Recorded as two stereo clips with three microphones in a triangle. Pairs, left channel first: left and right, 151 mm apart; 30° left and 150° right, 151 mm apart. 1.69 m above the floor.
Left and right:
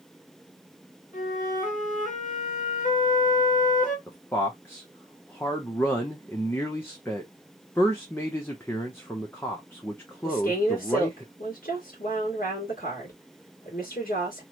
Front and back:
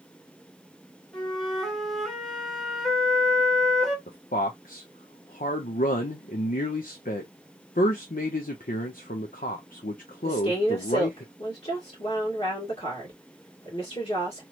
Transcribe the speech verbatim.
The fox, hard run and nearly spent, first made his appearance from the copse which clothed the, the skein of silk right was just wound round the card, but Mister Joss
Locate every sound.
1.1 s a flute: 120° left, 1.6 m
4.1 s a man speaking: 15° left, 0.7 m
10.2 s a woman speaking: 75° left, 1.9 m